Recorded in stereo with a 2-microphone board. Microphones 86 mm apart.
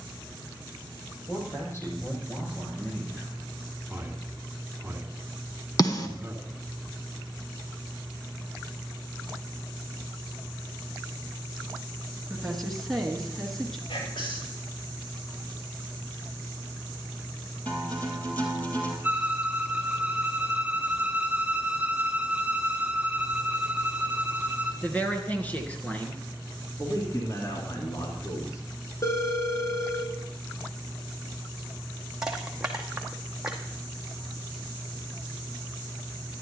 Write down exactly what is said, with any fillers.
What fancy? What was I mean? Fine. Fine. Professor Sayce has suggested X. The very thing, she explained. But we can let out by a lot of rules.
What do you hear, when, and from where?
1.3 s a man speaking: 35° left (ahead or behind), 7.5 m; by 3.5 s 20° left (ahead or behind), 9.5 m
3.9 s a man speaking: 25° right (ahead or behind), 2 m
5.8 s a snare drum: 50° left (ahead or behind), 1.6 m
12.3 s a woman speaking: centre (ahead or behind), 3 m
13.9 s whispering: 75° left (ahead or behind), 6 m
17.6 s a guitar: 20° left (ahead or behind), 4.5 m
19.0 s a violin: 15° right (ahead or behind), 5.5 m
24.8 s a woman speaking: 15° left (ahead or behind), 2.5 m
26.8 s a man speaking: 45° left (ahead or behind), 3 m
29.0 s a phone ringing: 40° left (ahead or behind), 2.0 m
32.2 s crushing: 5° right (ahead or behind), 2 m